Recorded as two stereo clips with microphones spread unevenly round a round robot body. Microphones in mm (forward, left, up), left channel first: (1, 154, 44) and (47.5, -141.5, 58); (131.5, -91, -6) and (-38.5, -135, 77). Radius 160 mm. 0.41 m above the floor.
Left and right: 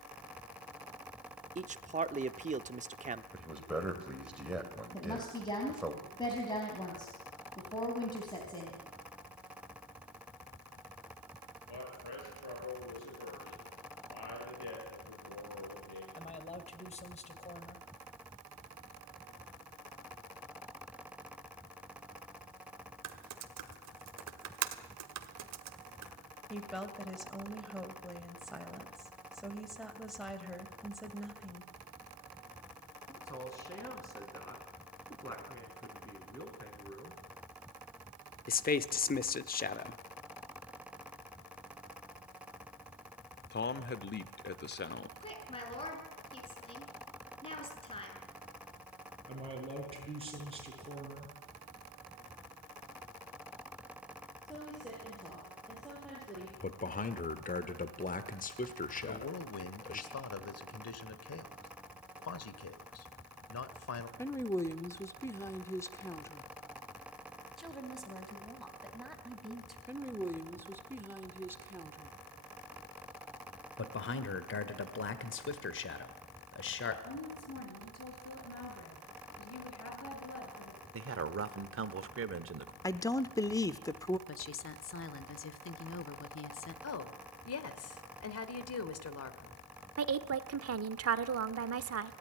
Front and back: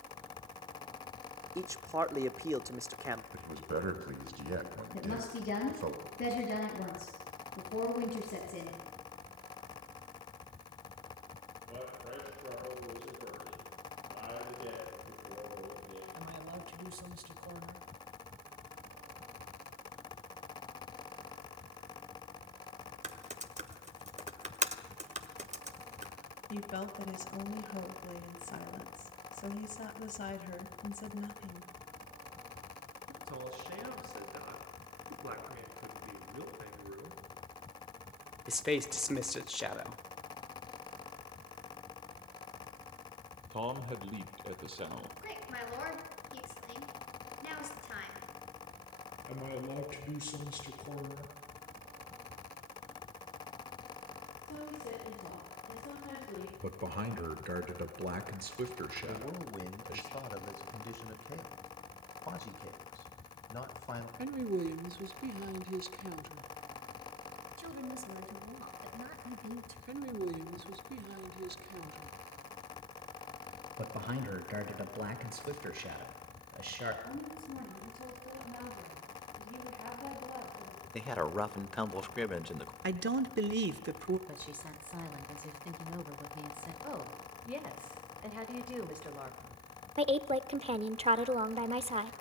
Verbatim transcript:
Each partly appealed to Mister Kemp. It was better pleased yet when it, it must be done. Felt better done at once, before winter sets in. But fresh trouble was averted by the dead before Rollgate. Am I allowed to do so, Mister Coroner? He felt that his only hope lay in silence, so he sat beside her and said nothing. It's all sham, said Doc. The black man couldn't be a real kangaroo. His face dismissed its shadow. Tom had leaped at the sound. Quick, my lord, he exclaimed. Now is the time. Am I allowed to do so, Mister Coroner? So he sit and talk, and sometimes leave. But behind her darted a black and swifter shadow. The whirlwind is thought of as a condition of chaos, quasi-chaos, not final. Henry Williams was behind his counter. Children must learn to walk, but not be beat. Henry Williams was behind his counter. But behind her darted a black and swifter shadow, a sharp. Only this morning we told Philip Malvern that he would have that blood. They had a rough and tumble scrimmage in the... I don't believe the poor... But she sat silent as if thinking over what he had said. Oh, yes. And how do you do, Mister Larkin? My ape-like companion trotted along by my side.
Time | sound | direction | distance
1.6 | a man speaking | 50° right | 0.9 m
3.3 | a man speaking | 170° right | 2.5 m
4.9 | a woman speaking | 25° left | 4 m
11.7 | a man speaking | 95° left | 9.5 m
16.1 | a man speaking | 165° left | 2.5 m
23.0 | typing on a keyboard | 100° right | 1.8 m
26.5 | a woman speaking | 10° left | 2.5 m
33.1 | a man speaking | straight behind | 4.5 m
38.5 | a man speaking | 65° left | 1.0 m
43.5 | a man speaking | 115° left | 1.1 m
45.2 | a woman speaking | 25° left | 6.5 m
49.3 | a man speaking | 10° right | 7.5 m
54.5 | a woman speaking | 10° left | 10 m
56.6 | a man speaking | 145° left | 1.4 m
59.0 | a man speaking | 70° left | 1.6 m
64.2 | a woman speaking | 165° left | 1.1 m
67.6 | a woman speaking | 170° right | 3 m
69.9 | a woman speaking | 160° right | 1.5 m
73.8 | a man speaking | 135° left | 1.6 m
77.0 | a woman speaking | 60° left | 7 m
80.9 | a man speaking | 50° right | 1.4 m
82.8 | a man speaking | 165° left | 1.0 m
84.3 | a woman speaking | 90° left | 1.2 m
86.8 | a woman speaking | 90° left | 1.9 m
90.0 | a woman speaking | 90° right | 1.2 m